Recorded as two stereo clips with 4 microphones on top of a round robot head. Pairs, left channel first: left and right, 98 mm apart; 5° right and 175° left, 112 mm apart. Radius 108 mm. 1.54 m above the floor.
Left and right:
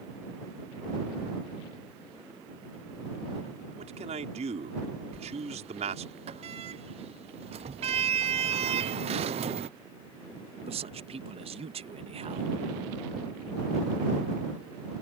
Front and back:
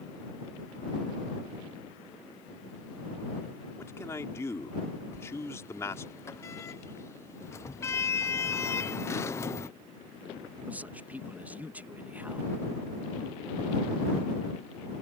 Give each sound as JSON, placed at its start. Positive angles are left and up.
{"t": 3.8, "sound": "a man speaking", "azimuth_deg": -75}
{"t": 5.1, "sound": "a sliding door", "azimuth_deg": -70}
{"t": 10.7, "sound": "a man speaking", "azimuth_deg": -105}